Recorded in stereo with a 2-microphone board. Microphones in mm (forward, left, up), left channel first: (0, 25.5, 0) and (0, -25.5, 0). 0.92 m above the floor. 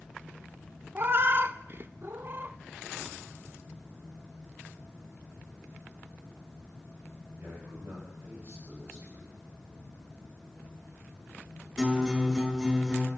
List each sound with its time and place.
0.9 s a cat meowing: 45° right (ahead or behind), 0.5 m
7.4 s a man speaking: 60° right (ahead or behind), 5 m
11.8 s a guitar: 10° right (ahead or behind), 5.5 m